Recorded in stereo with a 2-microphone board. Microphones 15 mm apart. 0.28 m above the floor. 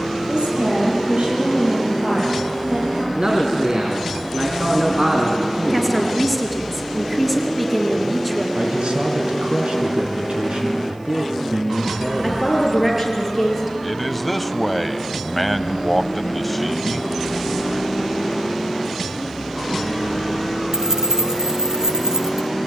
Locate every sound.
0.3 s a woman speaking: 80° right, 8.5 m
3.1 s a man speaking: 55° right (ahead or behind), 3 m
5.7 s a woman speaking: 10° right (ahead or behind), 5 m
8.6 s a man speaking: 65° right (ahead or behind), 4.5 m
12.2 s a woman speaking: 10° right (ahead or behind), 6 m
13.8 s a man speaking: centre (ahead or behind), 1.3 m
20.7 s keys jangling: 35° right (ahead or behind), 1.3 m